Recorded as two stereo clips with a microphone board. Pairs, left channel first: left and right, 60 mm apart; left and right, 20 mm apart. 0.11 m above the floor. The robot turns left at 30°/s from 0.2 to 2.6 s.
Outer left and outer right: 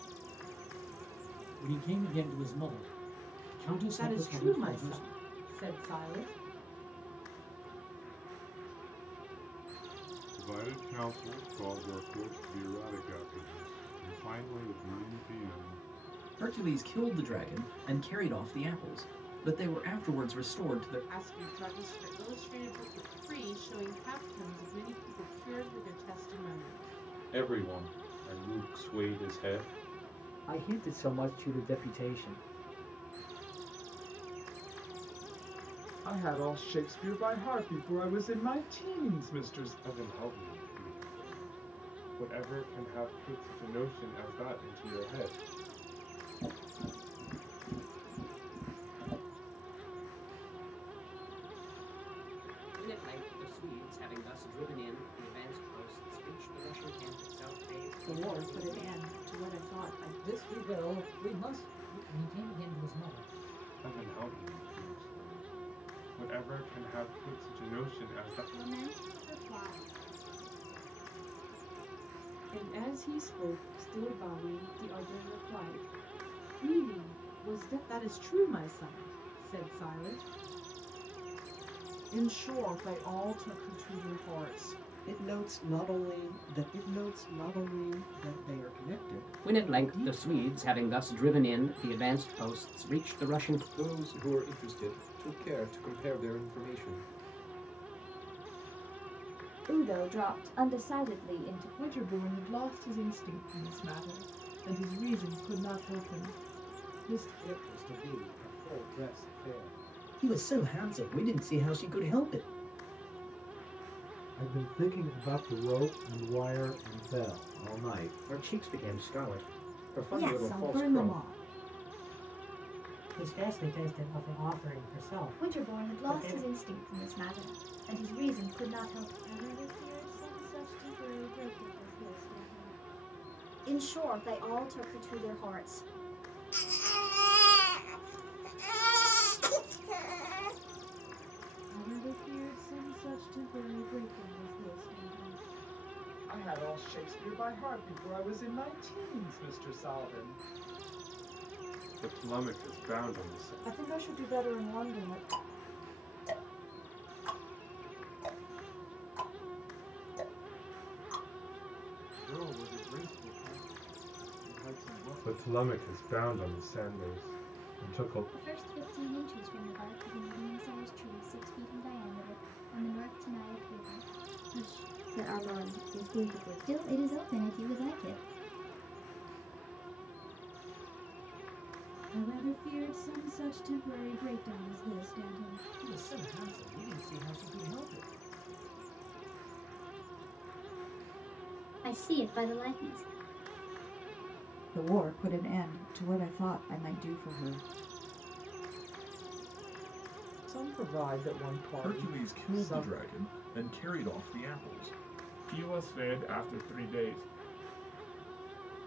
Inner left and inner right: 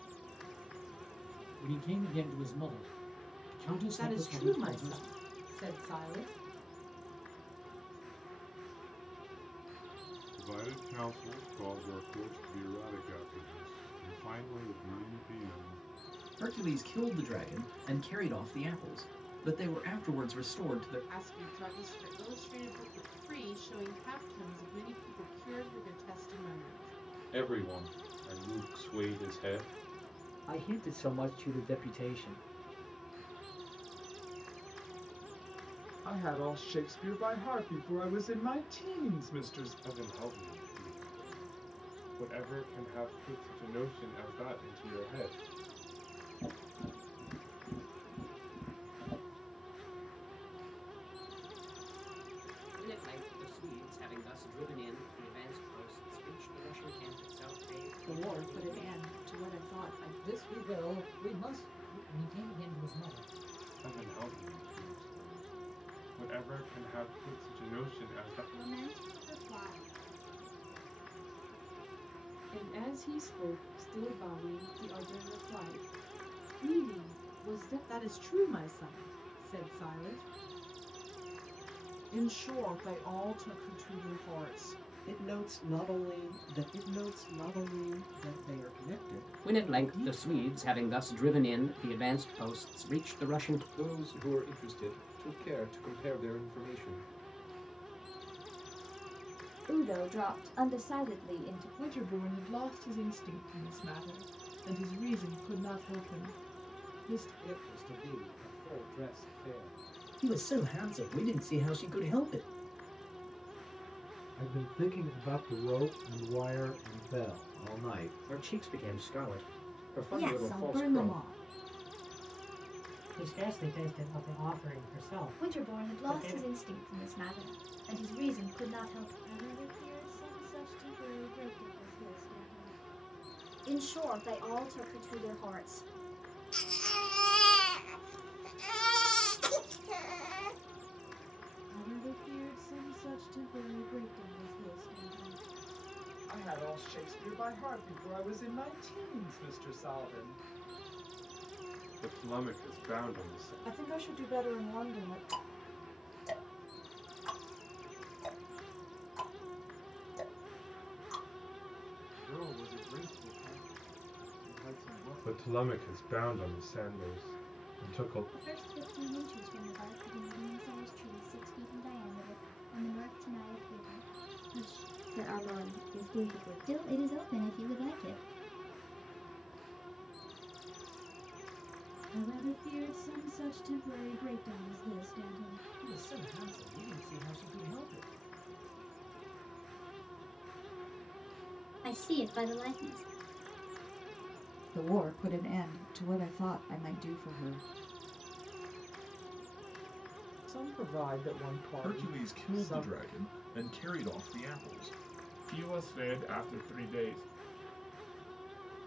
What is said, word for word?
When he came again to his mother, the Countess had to tell her my son, said Silas. Divided councils caused our course to be erratic after this, and finally at nine p m Hercules killed the dragon and carried off the apples, but they were afterwards restored to their... Asking Travis for illustrated booklet three showing captains of many people cured with their testimonials. Everyone, and Luke swayed his head. I hinted so much to the deputation. I had all Shakespeare by heart before I was in my teens, Mister Heaven help me, whatever can have put such a notion as that into your head? When at length the Swedes, having thus driven in the advanced hosts, reached the Russian camp itself, they... The war put an end to what I thought I... This we will, we must... When he came again to his mother. Heaven help me, he exclaimed. Whatever can have put such a notion as that... Lament her flower. And as he spoke, still bowing, the other replied, Really, was that... That is true, my son, said Silas. In short, they all took her to their hearts. It notes not only that it notes not only that they are connected. When at length the Swedes, having thus driven in the advanced posts, reached the Russian... Those who were interested took care to compare their information. Udo dropped undecidedly into... Winterbourne had lost his instinct in this matter, and his reason could not help him. This it was to be a full-dress affair. He was so handsome, we didn't see how she could help it. I'd been thinking about the rope and wire and bell all night. Her cheeks became scarlet. Her funny yes, little I'll false burn them all. He scarcely tasted of her offering herself. Winterbourne had lost his instinct in this matter, and his reason could not help. I never feared some such temporary breakup as this yet. In short, they all took her to their hearts. I never feared some such temporary breakdown as this, Stanton. I had all Shakespeare by heart before I was in my teens, Mister Salvin. The polemic is bound on the side. I think I should do better in London. The girl was a graceful captain. She had some work. But Telemachus bound on the sandals and took a... The first fifteen inches from the bark of a medium-sized tree six feet in diameter on the North Tenayuk River. Hush, said Armand instinctively. Still, it is open if you would like it. I rather feared some such temporary breakdown as this, Stanton. He was so handsome, we didn't see how she could help it. I see it by the likeness. The war put an end to what I thought I might do for her. Some provide that one party... Hercules killed some... the dragon and carried off the apples. He was fed after three days.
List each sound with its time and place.
1.6 s a man speaking: 20° left (ahead or behind), 1.6 m; by 5.0 s 10° left (ahead or behind), 1.6 m
4.0 s a woman speaking: 30° right (ahead or behind), 1.5 m
10.4 s a man speaking: 5° left (ahead or behind), 1.4 m
16.4 s a man speaking: 5° left (ahead or behind), 1.8 m
21.1 s a woman speaking: 10° left (ahead or behind), 1.3 m
27.3 s a man speaking: 15° left (ahead or behind), 1.3 m
30.5 s a man speaking: 35° left (ahead or behind), 1.4 m
36.0 s a woman speaking: 20° left (ahead or behind), 1.1 m
39.8 s a man speaking: 35° right (ahead or behind), 1.6 m
46.4 s tapping: centre (ahead or behind), 1.6 m
52.8 s a man speaking: 10° left (ahead or behind), 1.8 m
58.1 s a woman speaking: 30° right (ahead or behind), 1.3 m
60.2 s a man speaking: 10° left (ahead or behind), 1.1 m
62.1 s a man speaking: centre (ahead or behind), 2 m
63.8 s a man speaking: 5° left (ahead or behind), 1.1 m
68.5 s a woman speaking: 25° right (ahead or behind), 1.5 m
72.5 s a woman speaking: 15° right (ahead or behind), 1.6 m
77.9 s a woman speaking: 15° left (ahead or behind), 1.2 m
82.1 s a woman speaking: 15° right (ahead or behind), 1.1 m
85.1 s a man speaking: 10° left (ahead or behind), 2 m
86.7 s a man speaking: 10° left (ahead or behind), 1.2 m
89.5 s a man speaking: 20° right (ahead or behind), 1.2 m
93.8 s a man speaking: 5° left (ahead or behind), 1.6 m
99.7 s a woman speaking: 20° right (ahead or behind), 1.4 m
101.8 s a woman speaking: 30° left (ahead or behind), 1.9 m
107.4 s a man speaking: 25° left (ahead or behind), 1.6 m
110.2 s a man speaking: 10° left (ahead or behind), 1.8 m
114.4 s a man speaking: 45° left (ahead or behind), 1.4 m
118.3 s a man speaking: 30° right (ahead or behind), 1.5 m
120.1 s a woman speaking: 45° right (ahead or behind), 2 m
123.2 s a man speaking: 35° right (ahead or behind), 1.9 m
125.4 s a woman speaking: 35° right (ahead or behind), 2 m
129.2 s a woman speaking: 35° right (ahead or behind), 2.0 m
133.7 s a woman speaking: centre (ahead or behind), 1.2 m
136.5 s a baby crying: 35° left (ahead or behind), 0.6 m
141.7 s a woman speaking: 20° right (ahead or behind), 1.2 m
146.3 s a woman speaking: 15° left (ahead or behind), 1.9 m
152.0 s a man speaking: centre (ahead or behind), 1.2 m
153.7 s a woman speaking: 40° right (ahead or behind), 2 m
155.3 s ticking: 20° right (ahead or behind), 1.9 m
162.2 s a man speaking: 5° right (ahead or behind), 1.9 m
165.2 s a man speaking: 45° left (ahead or behind), 1.7 m
168.3 s a woman speaking: centre (ahead or behind), 2.5 m
174.5 s a woman speaking: 15° right (ahead or behind), 1.1 m
176.7 s a woman speaking: centre (ahead or behind), 2 m
182.1 s a woman speaking: 10° right (ahead or behind), 2 m
185.8 s a man speaking: centre (ahead or behind), 2 m
191.8 s a woman speaking: 20° left (ahead or behind), 1.5 m
194.8 s a woman speaking: 25° left (ahead or behind), 1.2 m
200.5 s a woman speaking: centre (ahead or behind), 1.1 m
201.8 s a man speaking: 30° left (ahead or behind), 1.3 m
205.5 s a woman speaking: 25° left (ahead or behind), 1.4 m